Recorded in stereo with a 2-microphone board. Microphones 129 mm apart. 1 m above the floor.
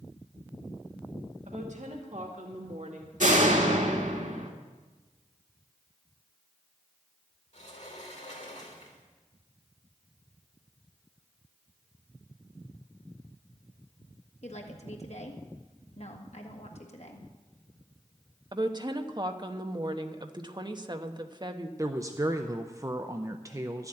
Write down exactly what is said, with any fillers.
About ten o'clock on the morning, You'd like it to be today? No, I don't want to today. About ten o'clock on the morning of the twenty-seventh of February, there was very little fur on their tails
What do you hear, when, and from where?
1.5 s a woman speaking: 70° right (ahead or behind), 2 m; by 3.1 s 65° right (ahead or behind), 1.7 m
3.2 s a door slam: 85° right, 1.8 m
7.5 s a sliding door: 65° left (ahead or behind), 2.5 m
14.4 s a woman speaking: 60° left (ahead or behind), 1.6 m
18.5 s a woman speaking: 35° right (ahead or behind), 0.9 m
21.8 s a woman speaking: 25° right (ahead or behind), 0.6 m